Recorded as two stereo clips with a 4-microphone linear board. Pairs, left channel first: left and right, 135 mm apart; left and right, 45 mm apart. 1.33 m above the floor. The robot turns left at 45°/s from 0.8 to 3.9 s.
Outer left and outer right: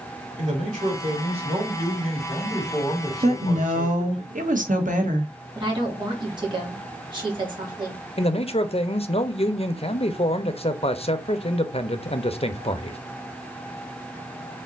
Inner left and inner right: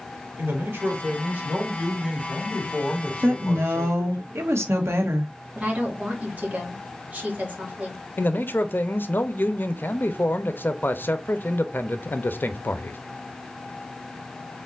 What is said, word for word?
In the nature of things, no union can be formed except But no, it was no better. But I don't want you to go, she said softly. In the nature of things, no union can be formed except by separate, independent, and distinct parties.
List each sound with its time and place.
0.4 s a man speaking: 105° right, 2 m; by 4.2 s 115° left, 2 m
3.2 s a woman speaking: 55° right, 1.1 m; by 5.3 s 85° right, 1.1 m
5.5 s a woman speaking: 35° right (ahead or behind), 2.0 m
8.2 s a man speaking: 50° left (ahead or behind), 0.6 m